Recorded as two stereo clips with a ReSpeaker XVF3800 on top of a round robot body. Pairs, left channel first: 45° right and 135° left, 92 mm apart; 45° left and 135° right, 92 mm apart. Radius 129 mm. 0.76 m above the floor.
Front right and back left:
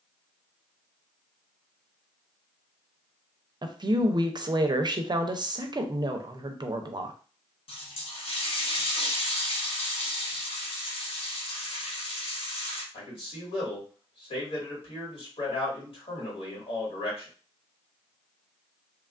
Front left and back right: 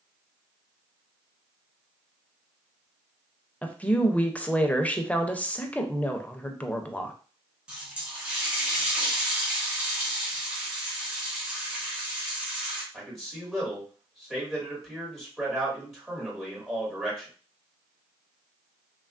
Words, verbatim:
A few weeks later, she found a second note on her door block. I could see little, save that it appeared to spread out interminably in all directions.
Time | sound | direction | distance
3.6 | a woman speaking | 115° left | 0.6 m
7.7 | a running tap | 55° right | 1.0 m
12.9 | a man speaking | 45° right | 2 m